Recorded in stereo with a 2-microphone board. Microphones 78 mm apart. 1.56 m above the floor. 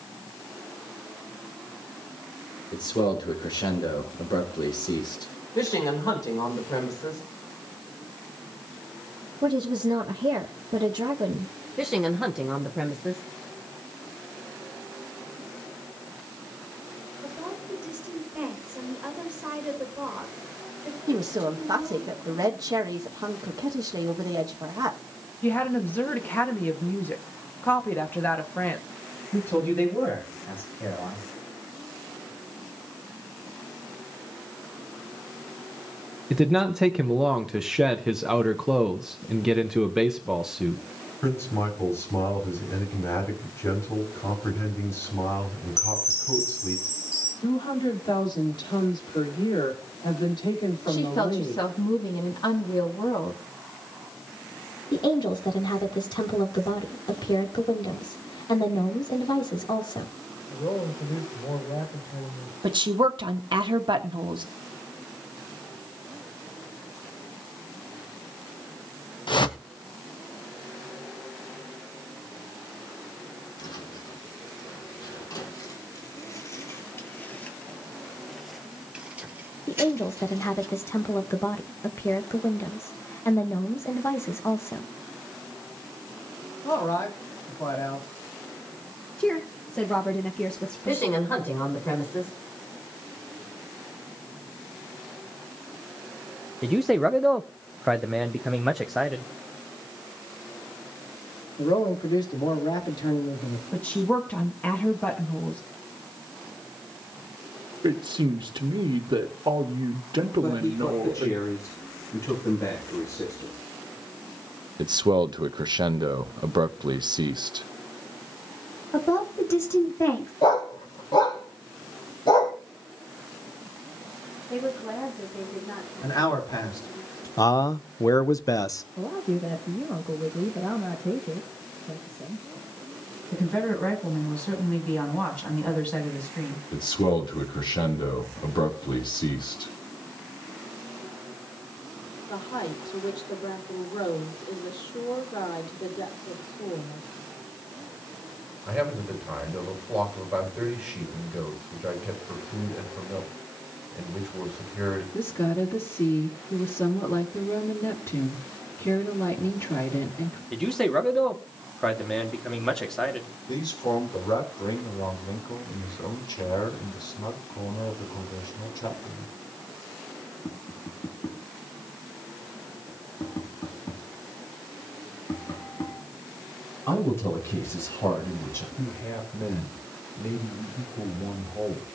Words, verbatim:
It swelled to a crescendo, abruptly ceased. Fishing and hunting on the premises. But it was not a hare, but a dragon. Fishing and hunting on the premises. Above the distant banks on the other side of the bog. He was so emphatic that the red cherries hung coquettishly over the edge of her hat. He had an absurd academy of music, copied after that of France. Who told you they were? Asked Caroline. It did not take him long to shed his outer clothes and get into a baseball suit. Prince Michael smiled his enigmatic, gentle, comprehending smile and caught the coat sleeve. Two hundred thousand tons per year have been taken from the lake. She felt herself moving in an unreal world. The angels that inhabit this temple of the body appear at the windows, and the gnomes and vices also. But she worked on at her buttonholes. The angels that inhabit this temple of the body appear at the windows, and the gnomes and vices also. All right, replied Al. Here, said Robert in a fierce whisper. Fishing and hunting on the premises. Did you say Ruggado? Cried the man, becoming much excited. The rolling produced a more rapid turning movement, but she worked on at her buttonholes. It seems to me that all you gentlemen know... But he got the cherries and took them back to his sister. It swelled to a crescendo, abruptly ceased. Above the distant banks... They were glad that they did not... An hour passed. Ah, where was Bess? Well, I'll do that for you, Uncle Wiggily, but I'll not take it. The Confederate riflemen will certainly be on watch on the other side of the stream. It swelled to a crescendo, abruptly ceased. The height to which the bracken rose is a sure guide to the depth of soil. I happened at the time to have a flock of about thirty sheep and goats, which I kept for food and for milk, and which were secured. This god of the sea, who was somewhat like the Roman Neptune, carried a lightning trident and... Did you say Ruggado? Cried the man, becoming much excited. These formed the wrapped ring around Lincoln in his own chair in the snug corner of the Congressional Chapel. I will tell a case as hard in which a few half men, maybe equal one whole,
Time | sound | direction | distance
2.7 | a man speaking | 75° left (ahead or behind) | 4.5 m
5.5 | a woman speaking | 50° left (ahead or behind) | 5.5 m
9.4 | a woman speaking | 65° right (ahead or behind) | 1.4 m
11.8 | a woman speaking | 10° right (ahead or behind) | 1.0 m
17.2 | a woman speaking | 15° right (ahead or behind) | 5 m
21.1 | a woman speaking | 50° right (ahead or behind) | 1.7 m
25.4 | a woman speaking | 25° left (ahead or behind) | 1.6 m
29.3 | a man speaking | 25° left (ahead or behind) | 8.5 m
36.3 | a man speaking | 5° right (ahead or behind) | 0.9 m
41.2 | a man speaking | 35° left (ahead or behind) | 6 m
45.8 | a chime | 35° left (ahead or behind) | 6 m
47.4 | a woman speaking | 75° left (ahead or behind) | 3.5 m
50.9 | a woman speaking | 65° left (ahead or behind) | 2.5 m
54.9 | a woman speaking | 75° left (ahead or behind) | 3 m
60.5 | a man speaking | 55° left (ahead or behind) | 6 m
62.6 | a woman speaking | 85° right | 1.4 m
69.3 | a whoosh | 80° left | 0.9 m
73.6 | footsteps | 65° left (ahead or behind) | 4 m
79.7 | a woman speaking | 35° left (ahead or behind) | 1.2 m
86.6 | a man speaking | 40° left (ahead or behind) | 3 m
89.2 | a woman speaking | 15° left (ahead or behind) | 1.2 m
90.9 | a woman speaking | 30° left (ahead or behind) | 4.5 m
96.6 | a man speaking | centre (ahead or behind) | 0.6 m
101.6 | a man speaking | 70° left (ahead or behind) | 3 m
103.7 | a woman speaking | 20° left (ahead or behind) | 1.4 m
107.8 | a man speaking | 80° right | 1.6 m
110.4 | a man speaking | 35° left (ahead or behind) | 7 m
114.8 | a man speaking | 70° right (ahead or behind) | 0.7 m
118.9 | a woman speaking | 35° left (ahead or behind) | 3 m
120.4 | a dog barking | 75° left (ahead or behind) | 4.5 m
124.5 | a woman speaking | 5° left (ahead or behind) | 10 m
126.0 | a man speaking | 55° left (ahead or behind) | 3.5 m
127.4 | a man speaking | 45° left (ahead or behind) | 0.6 m
129.0 | a man speaking | 5° left (ahead or behind) | 1.6 m
133.3 | a woman speaking | 15° left (ahead or behind) | 7 m
136.7 | a man speaking | 85° left | 3 m
142.3 | a woman speaking | 65° left (ahead or behind) | 4 m
148.7 | a man speaking | 10° right (ahead or behind) | 6.5 m
155.1 | a woman speaking | 40° left (ahead or behind) | 3 m
160.5 | a man speaking | 10° left (ahead or behind) | 1.9 m
163.5 | a man speaking | 65° left (ahead or behind) | 4 m
170.4 | tapping | 45° left (ahead or behind) | 2 m
176.9 | a man speaking | 30° left (ahead or behind) | 6.5 m
178.8 | a man speaking | 25° left (ahead or behind) | 5 m